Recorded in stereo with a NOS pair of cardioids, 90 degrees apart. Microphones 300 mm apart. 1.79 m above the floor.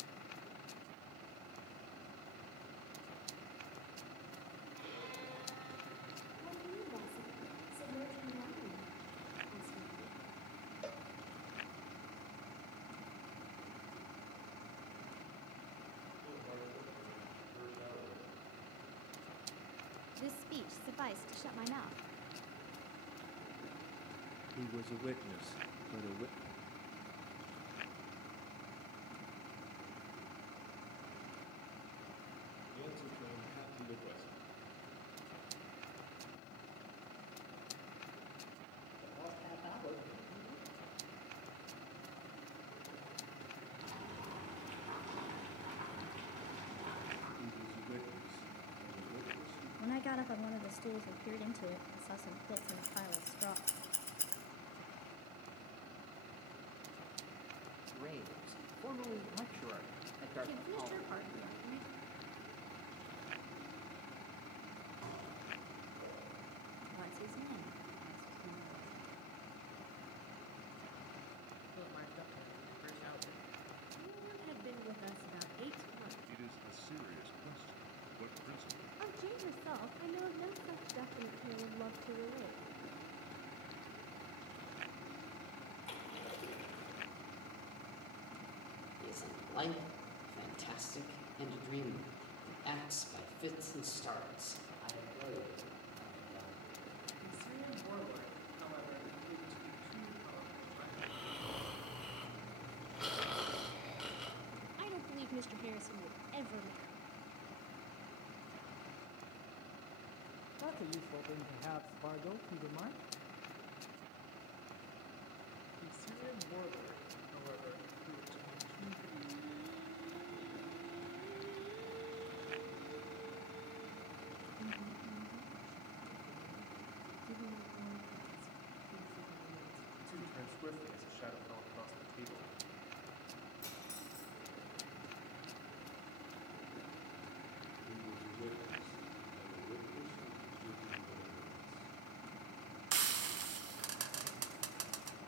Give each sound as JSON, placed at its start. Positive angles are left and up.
{"t": 4.8, "sound": "a violin", "azimuth_deg": -65, "distance_m": 5.5}
{"t": 6.4, "sound": "a woman speaking", "azimuth_deg": 10, "distance_m": 5.5}
{"t": 10.8, "sound": "a cowbell", "azimuth_deg": -5, "distance_m": 0.9}
{"t": 16.2, "sound": "a man speaking", "azimuth_deg": -25, "distance_m": 8.0}
{"t": 20.2, "sound": "a woman speaking", "azimuth_deg": -70, "distance_m": 0.8}
{"t": 24.6, "sound": "a man speaking", "azimuth_deg": 0, "distance_m": 0.6}
{"t": 26.4, "sound": "a thud", "azimuth_deg": 5, "distance_m": 7.0}
{"t": 32.7, "sound": "a man speaking", "azimuth_deg": 30, "distance_m": 3.5}
{"t": 39.0, "sound": "a man speaking", "azimuth_deg": 25, "distance_m": 4.5}
{"t": 43.8, "sound": "boiling", "azimuth_deg": -25, "distance_m": 7.0}
{"t": 47.4, "sound": "a man speaking", "azimuth_deg": -35, "distance_m": 4.0}
{"t": 49.8, "sound": "a woman speaking", "azimuth_deg": 30, "distance_m": 0.6}
{"t": 52.6, "sound": "scissors", "azimuth_deg": 10, "distance_m": 2.0}
{"t": 57.9, "sound": "a man speaking", "azimuth_deg": -5, "distance_m": 2.0}
{"t": 60.4, "sound": "a woman speaking", "azimuth_deg": -65, "distance_m": 1.5}
{"t": 65.0, "sound": "dishes clattering", "azimuth_deg": -70, "distance_m": 9.0}
{"t": 66.9, "sound": "a woman speaking", "azimuth_deg": -65, "distance_m": 1.9}
{"t": 71.8, "sound": "a man speaking", "azimuth_deg": 45, "distance_m": 2.0}
{"t": 74.0, "sound": "a woman speaking", "azimuth_deg": -40, "distance_m": 1.8}
{"t": 76.3, "sound": "a man speaking", "azimuth_deg": -35, "distance_m": 1.0}
{"t": 79.0, "sound": "a woman speaking", "azimuth_deg": -60, "distance_m": 0.8}
{"t": 85.9, "sound": "a splash", "azimuth_deg": 20, "distance_m": 4.5}
{"t": 89.0, "sound": "a man speaking", "azimuth_deg": 20, "distance_m": 4.0}
{"t": 94.8, "sound": "a man speaking", "azimuth_deg": -15, "distance_m": 6.0}
{"t": 97.2, "sound": "a woman speaking", "azimuth_deg": -70, "distance_m": 3.5}
{"t": 100.9, "sound": "snoring", "azimuth_deg": 0, "distance_m": 4.0}
{"t": 104.8, "sound": "a woman speaking", "azimuth_deg": -25, "distance_m": 0.7}
{"t": 110.6, "sound": "a man speaking", "azimuth_deg": 65, "distance_m": 0.7}
{"t": 115.8, "sound": "a woman speaking", "azimuth_deg": 40, "distance_m": 2.5}
{"t": 119.1, "sound": "singing", "azimuth_deg": -35, "distance_m": 1.1}
{"t": 124.6, "sound": "a woman speaking", "azimuth_deg": -45, "distance_m": 3.0}
{"t": 130.0, "sound": "a man speaking", "azimuth_deg": 10, "distance_m": 4.0}
{"t": 133.6, "sound": "cutlery clinking", "azimuth_deg": 10, "distance_m": 3.5}
{"t": 137.9, "sound": "a man speaking", "azimuth_deg": 10, "distance_m": 6.0}
{"t": 142.9, "sound": "frying", "azimuth_deg": -50, "distance_m": 1.5}